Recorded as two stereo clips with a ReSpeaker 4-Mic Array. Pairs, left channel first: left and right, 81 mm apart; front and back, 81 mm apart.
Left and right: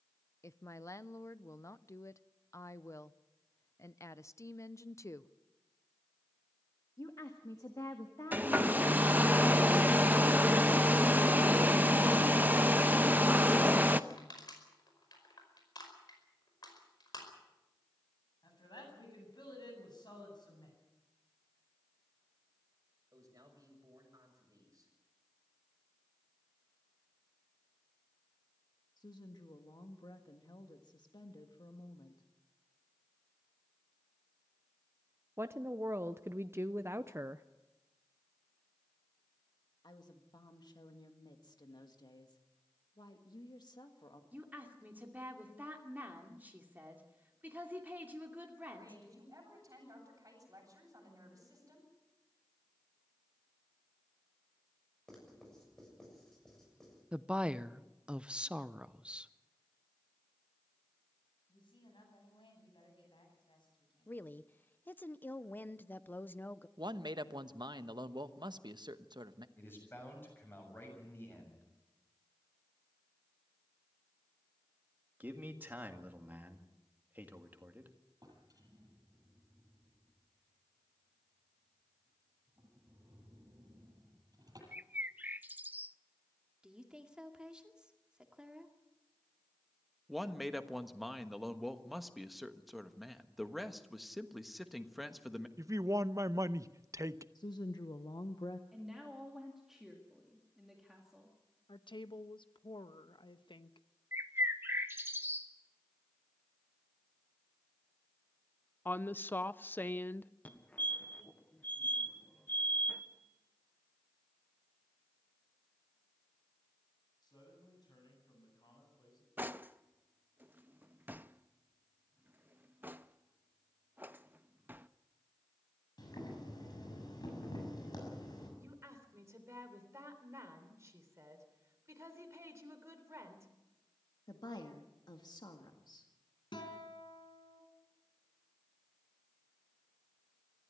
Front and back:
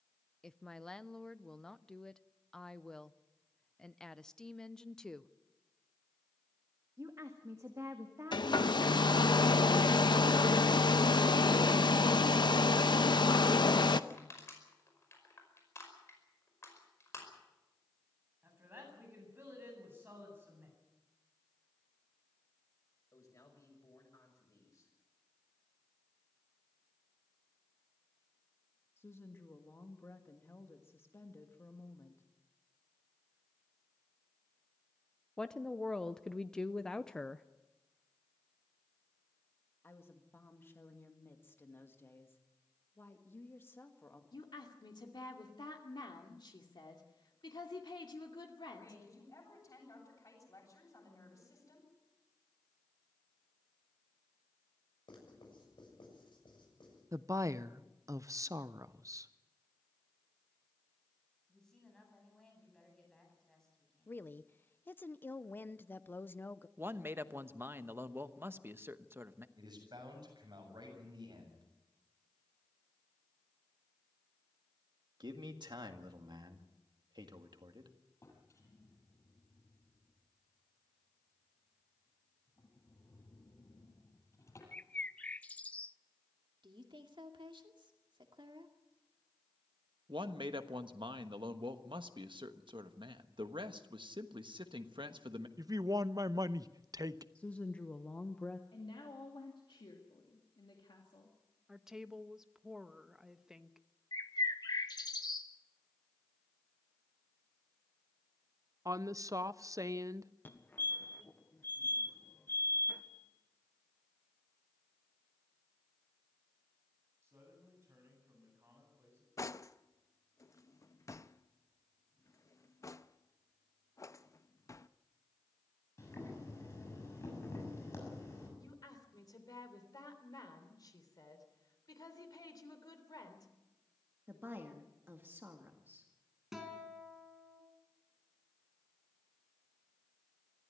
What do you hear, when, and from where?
0.4 s a woman speaking: 80° left, 0.6 m
7.0 s a woman speaking: 130° left, 1.8 m
8.3 s a hair dryer: 25° right, 0.7 m
14.1 s crushing: 55° left, 5 m
18.4 s a man speaking: 115° left, 8.5 m
23.1 s a man speaking: 45° right, 6.5 m
29.0 s a woman speaking: 60° left, 1.6 m
35.4 s a woman speaking: 75° right, 0.5 m
39.8 s a woman speaking: 60° left, 2 m
44.3 s a woman speaking: 25° right, 2.5 m
48.8 s a woman speaking: 45° right, 9 m
55.1 s writing: 5° left, 7 m
57.1 s a woman speaking: 160° right, 0.6 m
61.5 s a woman speaking: 85° left, 8.5 m
64.1 s a woman speaking: 40° left, 0.6 m
66.8 s a man speaking: 120° right, 0.9 m
69.6 s a man speaking: 150° left, 7 m
75.2 s a man speaking: 160° right, 2 m
78.2 s a drawer: 50° right, 8.5 m
84.7 s a bird: 50° right, 0.5 m
86.6 s a woman speaking: 170° right, 2 m
90.1 s a man speaking: straight behind, 1.2 m
95.6 s a man speaking: 140° right, 0.7 m
97.3 s a woman speaking: 70° left, 1.0 m
98.7 s a woman speaking: 5° right, 2.5 m
101.7 s a woman speaking: 95° left, 1.0 m
104.1 s a bird: 30° right, 1.5 m
108.8 s a woman speaking: 150° left, 0.5 m
110.5 s a fire alarm: 35° left, 1.6 m
117.2 s a man speaking: 120° left, 8.5 m
119.4 s cutlery clinking: 30° right, 0.5 m
126.0 s boiling: 55° left, 7 m
128.6 s a woman speaking: 35° right, 3.5 m
134.3 s a woman speaking: 120° left, 1.8 m
136.5 s a guitar: 95° left, 4.5 m